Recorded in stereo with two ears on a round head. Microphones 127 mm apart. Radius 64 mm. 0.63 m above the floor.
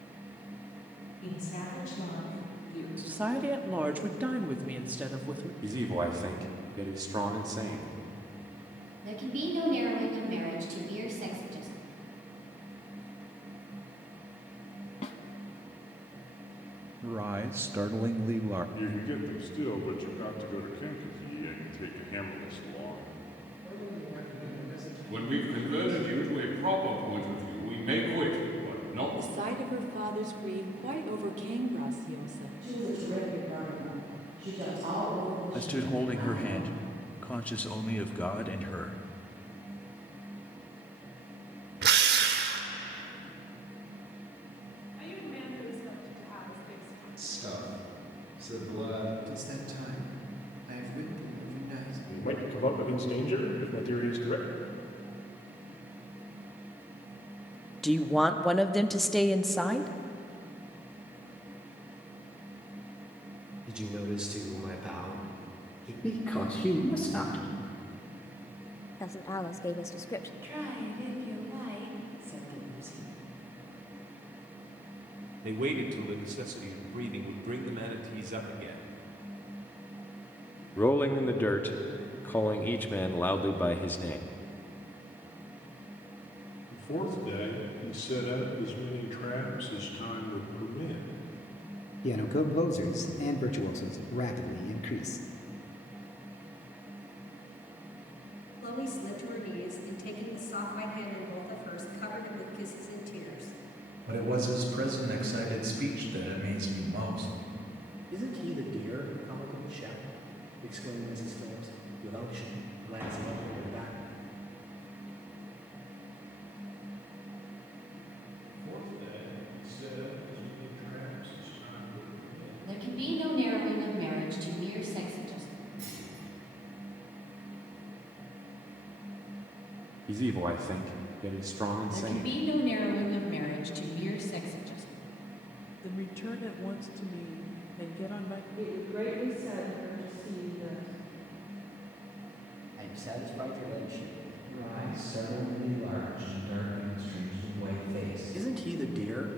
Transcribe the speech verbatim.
In savage love, society at large would dine with me instead of with her. He's evil, I think, yet he's strong and sane. There can be no narrowing of marriage to mere sexism. Rise startlingly large. You can get them still, but you've got to go to Kankakee and take a Hamlet along. When we've converted you to a proper point of view, we may quit, but not. The sight of her father's grief quite overcame Graciosa. She was ready to burn. She does all. I stood holding her hand, conscious only of God and her. The blood. It's that time. I have written every night. You might come up against danger if my theory is correct. Do you want one of them to stay inside? Did you notice to whom I bowed? Because you must not. Cousin Alice gave us description. Try it if you like, said Lucy. They waited till the necessity of breathing would bring the manatees up again. Rolling in the dirt, calling each man loudly by his name. The fourth day, he set up as many traps as time would permit. Piano composers and virtuosos rapidly increase. Chloe slipped to her knees and taking the soft white hand in both of hers, covered it with kisses and tears. But it was his present excited speech that amazed me most. Isn't he the dear, comical chap? Exclaimed Missus Phillips, with unction, glancing up at her back. Fourth day, set up as many traps as time would permit. There can be no narrowing of marriage to mere sex adjustment. He's evil, I think, yet he's strong and sane. There can be no narrowing of marriage to mere sex adjustment. Then return at once to me and get on my. It would greatly sadden her to see you thus. I am satisfied your ladyship. Your eyes suddenly large and dark and strangely white face. Isn't he the dear,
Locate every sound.
1.2 s a woman speaking: 60° left (ahead or behind), 5 m; by 2.9 s 75° left (ahead or behind), 4 m
3.0 s a woman speaking: 10° right (ahead or behind), 0.8 m
5.6 s a man speaking: 30° right (ahead or behind), 1.3 m
9.0 s a woman speaking: 65° right (ahead or behind), 3.5 m
15.0 s a snare drum: 45° left (ahead or behind), 0.8 m
17.0 s a man speaking: 15° right (ahead or behind), 0.6 m
18.8 s a man speaking: 30° left (ahead or behind), 1.3 m
23.6 s a man speaking: 5° right (ahead or behind), 3.5 m
25.1 s a man speaking: 60° right (ahead or behind), 3.5 m
29.2 s a woman speaking: 50° right (ahead or behind), 1.4 m
32.6 s a woman speaking: 55° right (ahead or behind), 5 m
35.5 s a man speaking: 10° left (ahead or behind), 0.9 m
41.8 s a drill: 90° right, 0.8 m
45.0 s a woman speaking: centre (ahead or behind), 5.5 m
47.2 s a man speaking: 45° right (ahead or behind), 4.5 m
49.3 s a man speaking: 60° right (ahead or behind), 3.5 m
52.1 s a man speaking: 50° left (ahead or behind), 2.5 m
57.8 s a woman speaking: centre (ahead or behind), 0.5 m
63.7 s a man speaking: 5° right (ahead or behind), 2 m
66.0 s a man speaking: 5° left (ahead or behind), 1.3 m
69.0 s a woman speaking: 20° left (ahead or behind), 0.6 m
70.4 s a woman speaking: 20° right (ahead or behind), 3.5 m
75.4 s a man speaking: 60° right (ahead or behind), 1.5 m
80.8 s a man speaking: 15° left (ahead or behind), 0.7 m
86.7 s a man speaking: 50° left (ahead or behind), 1.7 m
92.0 s a man speaking: 55° left (ahead or behind), 1.0 m
98.6 s a woman speaking: 65° left (ahead or behind), 3 m
104.1 s a man speaking: 80° right, 3 m
108.1 s a man speaking: 40° right (ahead or behind), 1.8 m
113.0 s an explosion: 20° right (ahead or behind), 4.5 m
118.5 s a man speaking: 80° right, 5 m
122.7 s a woman speaking: 35° right (ahead or behind), 4 m
125.8 s a clunk: 75° right (ahead or behind), 7 m
130.1 s a man speaking: 25° right (ahead or behind), 0.8 m
131.9 s a woman speaking: 75° left (ahead or behind), 2.5 m
135.8 s a woman speaking: 20° left (ahead or behind), 0.8 m
138.6 s a woman speaking: 20° right (ahead or behind), 2.5 m
142.8 s a man speaking: 25° right (ahead or behind), 3 m
144.5 s a man speaking: 60° right (ahead or behind), 2.5 m
148.3 s a man speaking: 5° right (ahead or behind), 1.3 m